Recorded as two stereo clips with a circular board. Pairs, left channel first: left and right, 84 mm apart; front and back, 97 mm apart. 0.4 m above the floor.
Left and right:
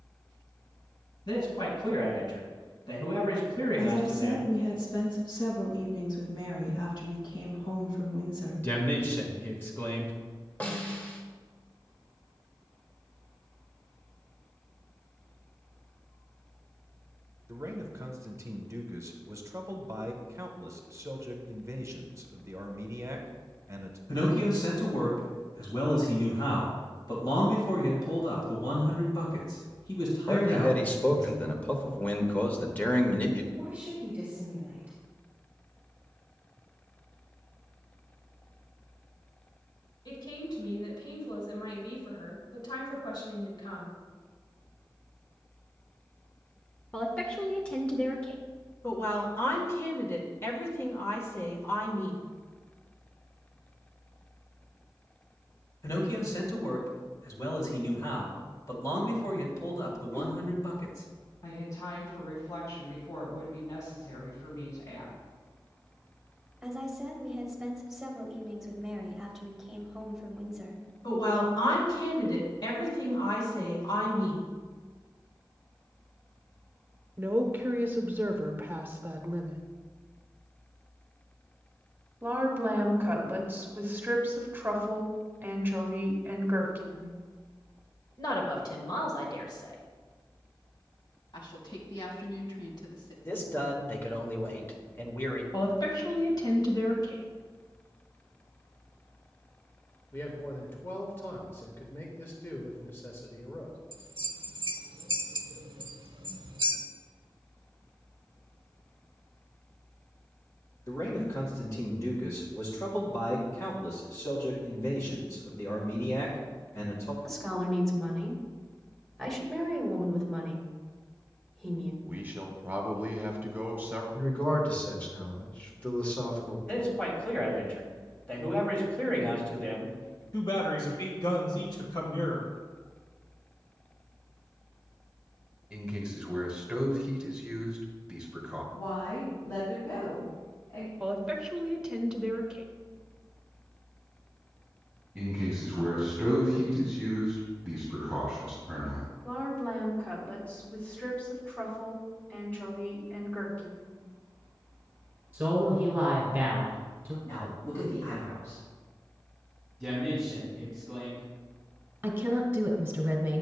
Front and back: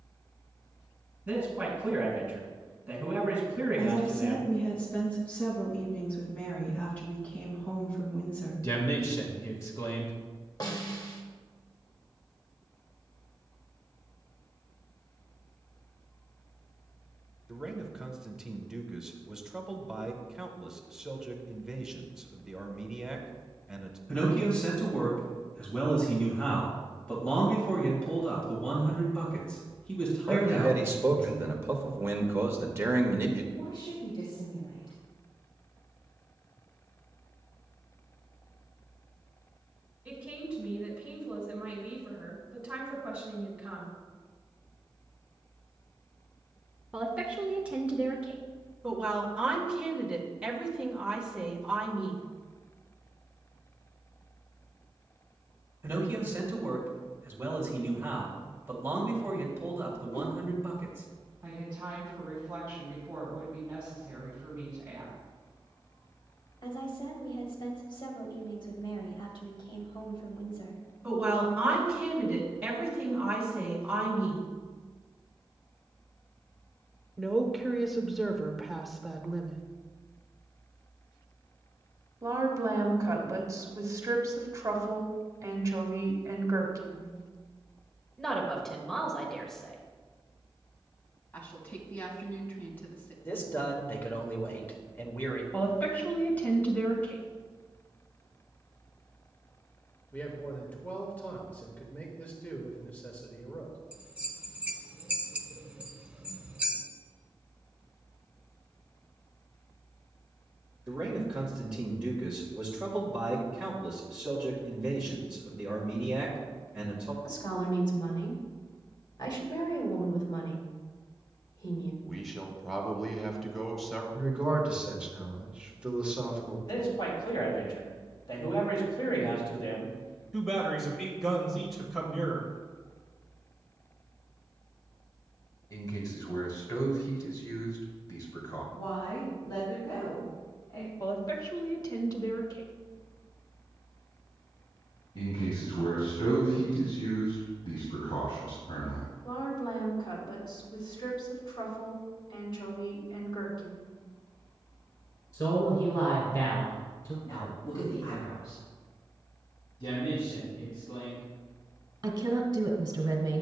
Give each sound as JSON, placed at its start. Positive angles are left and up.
{"t": 1.3, "sound": "a man speaking", "azimuth_deg": 105, "distance_m": 3.5}
{"t": 3.8, "sound": "a woman speaking", "azimuth_deg": 75, "distance_m": 3.0}
{"t": 8.6, "sound": "a man speaking", "azimuth_deg": 40, "distance_m": 1.2}
{"t": 10.6, "sound": "a snare drum", "azimuth_deg": 25, "distance_m": 1.0}
{"t": 17.5, "sound": "a man speaking", "azimuth_deg": -100, "distance_m": 0.9}
{"t": 24.1, "sound": "a man speaking", "azimuth_deg": 75, "distance_m": 2.0}
{"t": 30.3, "sound": "a man speaking", "azimuth_deg": 145, "distance_m": 0.9}
{"t": 33.5, "sound": "a woman speaking", "azimuth_deg": -15, "distance_m": 2.5}
{"t": 40.0, "sound": "a woman speaking", "azimuth_deg": 105, "distance_m": 3.0}
{"t": 46.9, "sound": "a woman speaking", "azimuth_deg": 135, "distance_m": 0.8}
{"t": 48.8, "sound": "a woman speaking", "azimuth_deg": 115, "distance_m": 1.4}
{"t": 55.8, "sound": "a man speaking", "azimuth_deg": 120, "distance_m": 2.0}
{"t": 60.1, "sound": "a cat meowing", "azimuth_deg": 30, "distance_m": 3.0}
{"t": 61.4, "sound": "a woman speaking", "azimuth_deg": 110, "distance_m": 2.0}
{"t": 66.6, "sound": "a woman speaking", "azimuth_deg": -5, "distance_m": 1.9}
{"t": 71.0, "sound": "a woman speaking", "azimuth_deg": 105, "distance_m": 3.0}
{"t": 77.2, "sound": "a woman speaking", "azimuth_deg": -90, "distance_m": 0.8}
{"t": 82.2, "sound": "a woman speaking", "azimuth_deg": -145, "distance_m": 1.2}
{"t": 88.2, "sound": "a woman speaking", "azimuth_deg": 85, "distance_m": 1.2}
{"t": 91.3, "sound": "a woman speaking", "azimuth_deg": 70, "distance_m": 2.0}
{"t": 93.2, "sound": "a man speaking", "azimuth_deg": 50, "distance_m": 1.2}
{"t": 95.5, "sound": "a woman speaking", "azimuth_deg": 70, "distance_m": 2.0}
{"t": 100.1, "sound": "a man speaking", "azimuth_deg": 55, "distance_m": 1.0}
{"t": 103.9, "sound": "a bell", "azimuth_deg": -105, "distance_m": 0.6}
{"t": 110.9, "sound": "a man speaking", "azimuth_deg": 105, "distance_m": 1.6}
{"t": 117.2, "sound": "a woman speaking", "azimuth_deg": 5, "distance_m": 1.9}
{"t": 122.0, "sound": "a man speaking", "azimuth_deg": -90, "distance_m": 1.1}
{"t": 124.1, "sound": "a man speaking", "azimuth_deg": 125, "distance_m": 1.3}
{"t": 126.7, "sound": "a man speaking", "azimuth_deg": 20, "distance_m": 2.5}
{"t": 130.3, "sound": "a man speaking", "azimuth_deg": 95, "distance_m": 1.4}
{"t": 135.7, "sound": "a man speaking", "azimuth_deg": -15, "distance_m": 1.7}
{"t": 138.7, "sound": "a woman speaking", "azimuth_deg": 40, "distance_m": 2.0}
{"t": 141.0, "sound": "a woman speaking", "azimuth_deg": -15, "distance_m": 1.1}
{"t": 145.2, "sound": "a man speaking", "azimuth_deg": 0, "distance_m": 2.5}
{"t": 149.2, "sound": "a woman speaking", "azimuth_deg": 20, "distance_m": 3.5}
{"t": 155.3, "sound": "a man speaking", "azimuth_deg": -30, "distance_m": 1.8}
{"t": 157.2, "sound": "a man speaking", "azimuth_deg": 40, "distance_m": 3.0}
{"t": 159.8, "sound": "a man speaking", "azimuth_deg": 0, "distance_m": 3.0}
{"t": 162.0, "sound": "a woman speaking", "azimuth_deg": -150, "distance_m": 1.5}